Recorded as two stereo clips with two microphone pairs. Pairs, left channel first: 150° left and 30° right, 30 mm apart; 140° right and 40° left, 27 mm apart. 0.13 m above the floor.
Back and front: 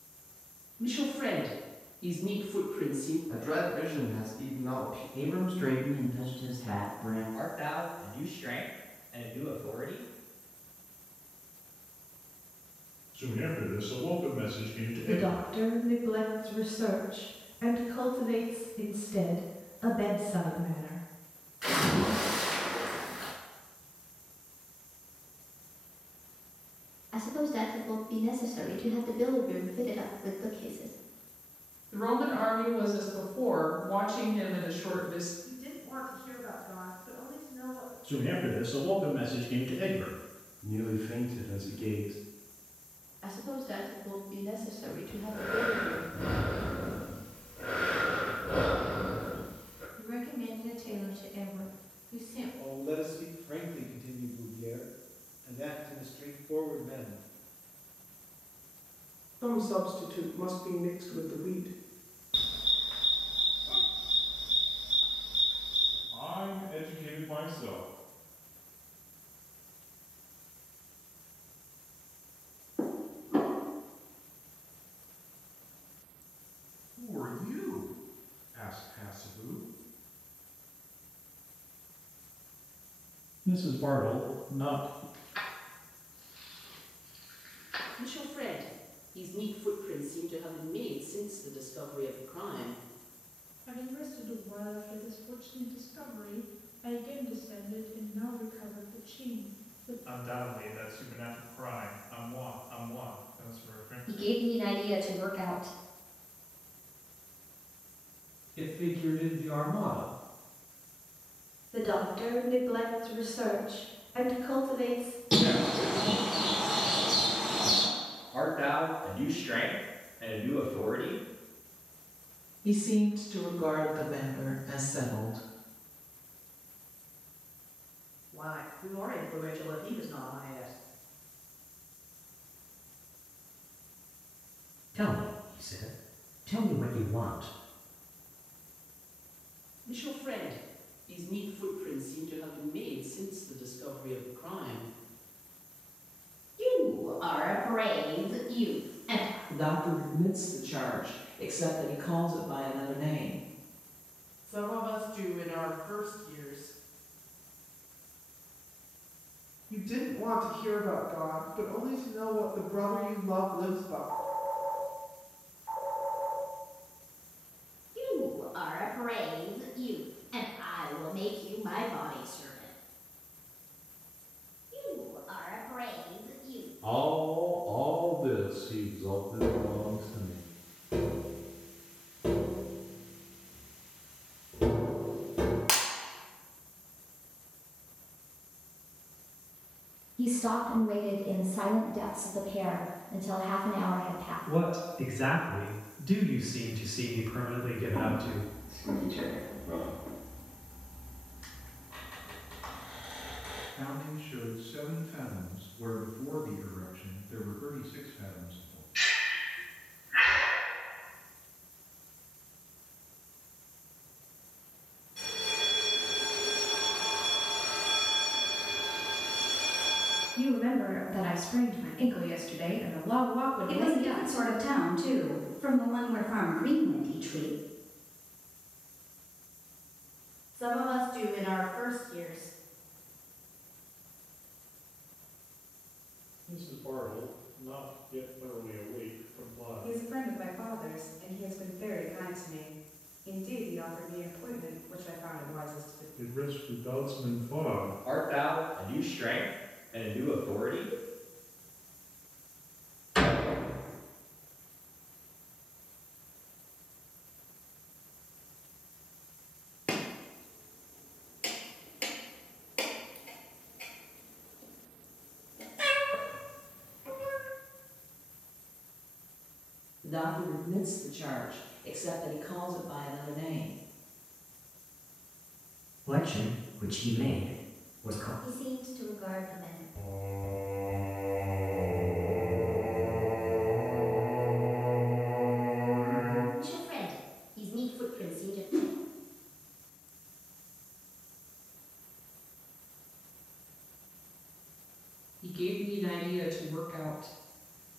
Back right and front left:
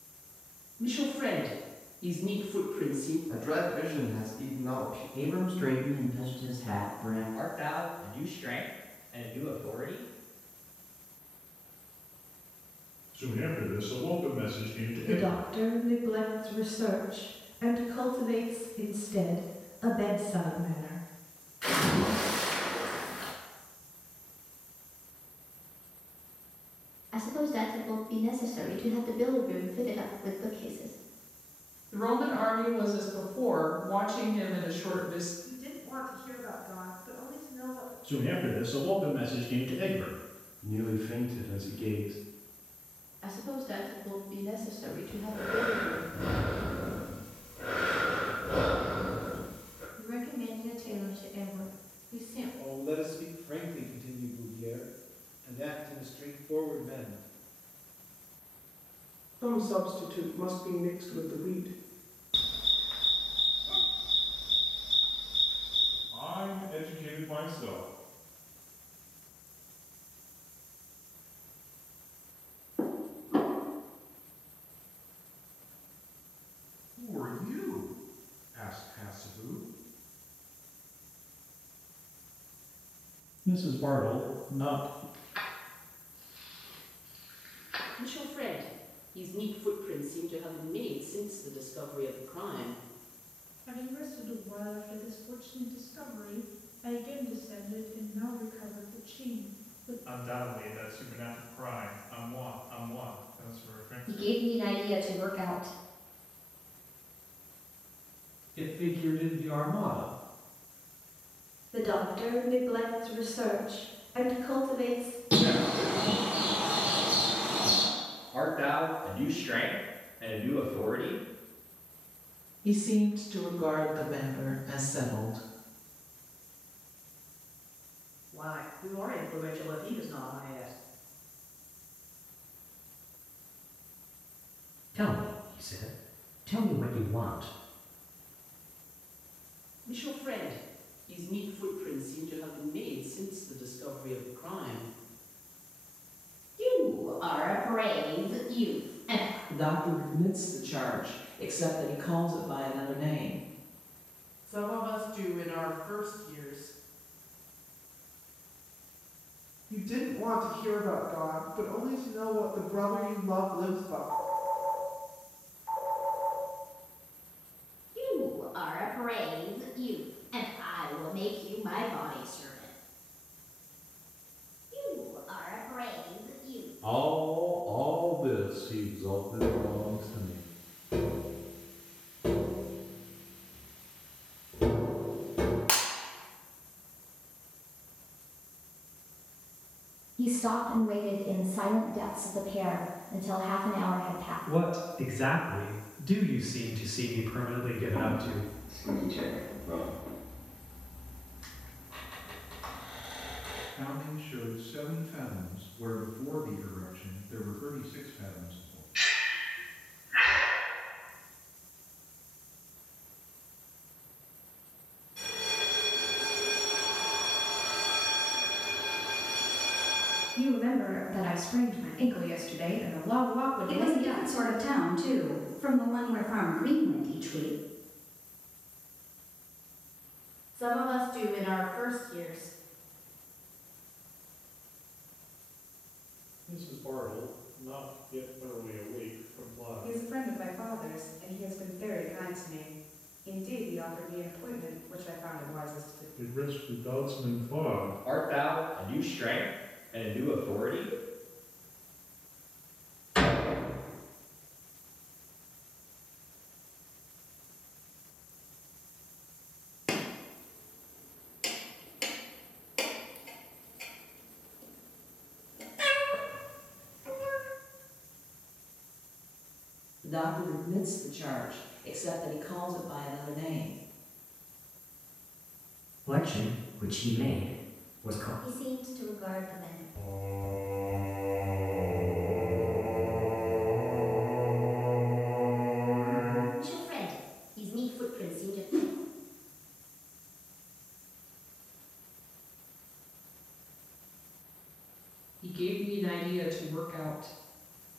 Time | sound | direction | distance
0.8 | a woman speaking | 45° left | 1.2 m
3.3 | a man speaking | 90° right | 1.8 m
5.1 | a man speaking | 135° left | 1.7 m
7.3 | a man speaking | 160° right | 1.1 m
13.1 | a man speaking | 10° left | 2.0 m
15.1 | a woman speaking | 140° left | 1.3 m
21.6 | a splash | 80° right | 1.3 m
27.1 | a woman speaking | 20° left | 1.4 m
31.9 | a woman speaking | 70° right | 1.4 m
35.5 | a woman speaking | 155° left | 1.4 m
38.0 | a man speaking | 75° left | 1.4 m
40.6 | a man speaking | 65° left | 1.7 m
43.2 | a woman speaking | 15° left | 1.6 m
45.1 | breathing | 175° left | 0.6 m
50.0 | a woman speaking | 165° right | 1.1 m
52.6 | a man speaking | 5° right | 2.0 m
59.4 | a woman speaking | 40° left | 1.3 m
62.3 | a dog barking | 55° right | 1.0 m
66.1 | a man speaking | 15° right | 1.9 m
72.8 | dishes clattering | 40° right | 1.1 m
77.0 | a man speaking | 165° left | 1.5 m
83.5 | a man speaking | 110° right | 1.9 m
85.1 | keys jangling | 60° left | 0.8 m
88.0 | a woman speaking | 45° left | 1.3 m
93.7 | a woman speaking | 75° left | 1.2 m
100.0 | a man speaking | 110° right | 1.1 m
104.1 | a woman speaking | 35° left | 1.9 m
108.6 | a man speaking | 170° left | 1.7 m
111.7 | a woman speaking | 115° left | 1.1 m
115.3 | a bird | 40° left | 0.7 m
118.3 | a man speaking | 60° left | 1.5 m
122.6 | a woman speaking | 15° left | 2.0 m
128.3 | a man speaking | 95° left | 1.4 m
134.9 | a man speaking | 170° left | 1.8 m
139.8 | a woman speaking | 15° left | 1.7 m
146.6 | a woman speaking | 30° left | 1.8 m
149.5 | a woman speaking | 70° right | 1.3 m
154.5 | a woman speaking | 20° right | 1.7 m
159.7 | a woman speaking | 30° left | 1.9 m
164.1 | a phone ringing | 145° left | 1.0 m
167.9 | a woman speaking | 135° right | 1.3 m
174.7 | a woman speaking | 5° right | 1.9 m
176.8 | a man speaking | 145° right | 1.8 m
179.4 | tapping | 80° right | 0.8 m
185.7 | breaking glass | 110° right | 0.8 m
190.2 | a woman speaking | 35° left | 1.6 m
194.5 | a man speaking | 95° right | 1.1 m
197.9 | a squeak | 20° right | 1.9 m
203.8 | a man speaking | 55° right | 1.8 m
208.9 | breathing | 85° left | 0.5 m
215.2 | a bell | 160° right | 1.1 m
220.4 | a woman speaking | 165° right | 1.2 m
223.7 | a woman speaking | 15° right | 1.6 m
230.6 | a woman speaking | 65° right | 1.5 m
236.5 | a man speaking | 20° left | 1.9 m
239.8 | a woman speaking | 135° left | 1.1 m
246.2 | a man speaking | 40° left | 1.2 m
248.1 | a man speaking | 15° right | 1.6 m
250.9 | a cowbell | 45° right | 1.2 m
253.2 | a door slam | 125° right | 0.8 m
259.9 | chopping | 145° left | 0.6 m
265.8 | a cat meowing | straight ahead | 0.5 m
270.0 | a woman speaking | 160° right | 1.4 m
276.1 | a man speaking | 160° right | 1.1 m
278.4 | a woman speaking | 125° left | 1.1 m
279.9 | singing | 110° right | 1.1 m
286.6 | a woman speaking | 135° right | 1.1 m
288.7 | a whoosh | 130° right | 1.6 m
295.4 | a woman speaking | 175° left | 1.3 m